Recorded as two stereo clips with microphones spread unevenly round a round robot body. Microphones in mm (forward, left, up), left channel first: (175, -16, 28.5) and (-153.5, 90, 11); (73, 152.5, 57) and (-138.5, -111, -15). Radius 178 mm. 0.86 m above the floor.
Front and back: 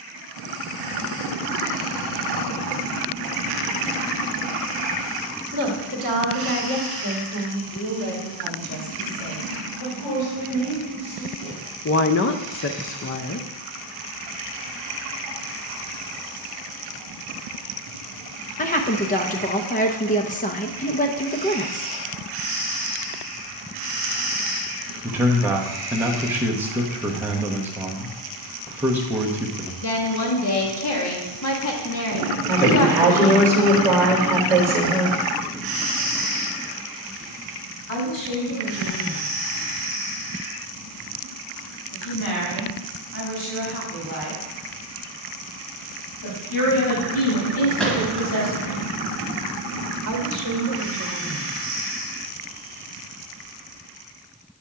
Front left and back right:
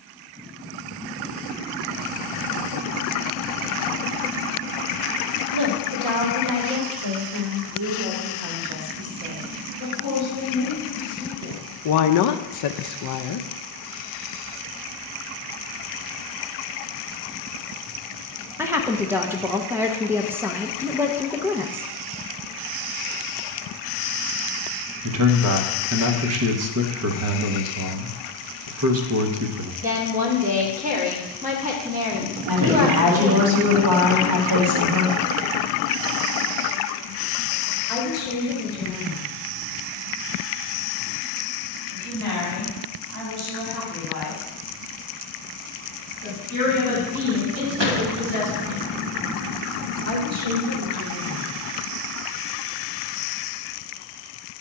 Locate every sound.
5.5 s a woman speaking: 140° right, 1.7 m
7.7 s a woman speaking: 70° right, 3 m
9.8 s a woman speaking: 60° right, 3.5 m
11.8 s a woman speaking: 20° left, 0.5 m
18.6 s a woman speaking: 70° right, 0.5 m
25.0 s a man speaking: 115° right, 0.8 m
29.8 s a woman speaking: 65° right, 1.7 m
32.5 s a woman speaking: 115° right, 1.8 m
37.9 s a woman speaking: 35° right, 3 m
41.9 s a woman speaking: 65° right, 4 m
46.2 s a woman speaking: 65° right, 4 m
47.8 s a gunshot: 105° right, 1.3 m
50.0 s a woman speaking: 155° right, 1.4 m